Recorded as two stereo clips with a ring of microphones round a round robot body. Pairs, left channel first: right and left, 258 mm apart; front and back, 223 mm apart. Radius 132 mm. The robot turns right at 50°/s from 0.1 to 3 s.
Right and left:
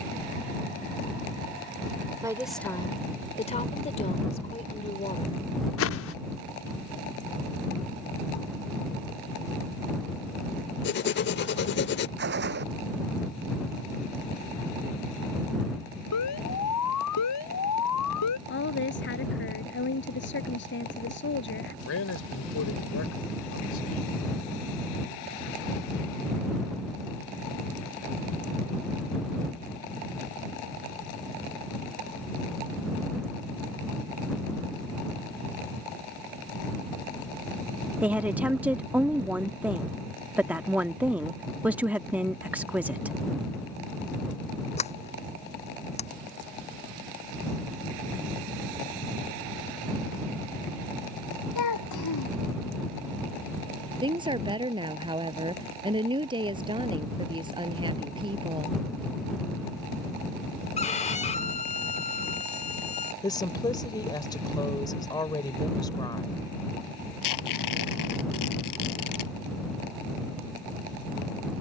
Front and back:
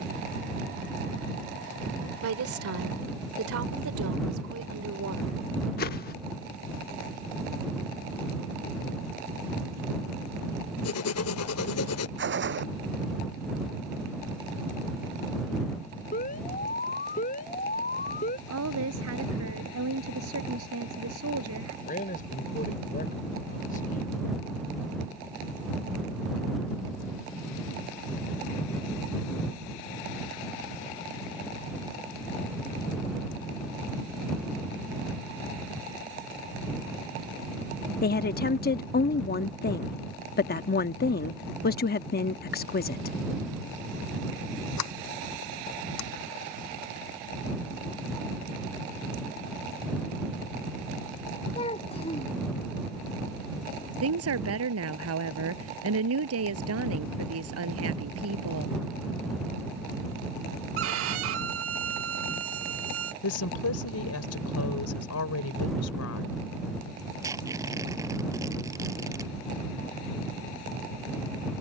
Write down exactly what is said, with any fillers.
By this time, the top of the dome was quite underwater. All this had occurred owing to the circumstance of the soldier. Ren has been put in work. They had attempted only one thing, but that one thing was to have been exquisite. Things are better now, however, and a new day is dawning for these unhappy people. His simplicity as to clothes has already been described.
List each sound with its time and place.
2.2 s a woman speaking: 165° left; by 5.4 s 155° right
5.8 s a whoosh: 50° right
10.8 s writing: 35° right
12.2 s a gunshot: 140° left
16.1 s an alarm: 65° right
18.5 s a woman speaking: 140° right
21.9 s a man speaking: 60° right
38.0 s a woman speaking: 10° left
44.8 s a sliding door: 25° right
51.5 s a child speaking: 70° right
54.0 s a woman speaking: 165° left
60.8 s a violin: 155° right
63.2 s a woman speaking: 15° right
67.2 s tearing paper: 100° right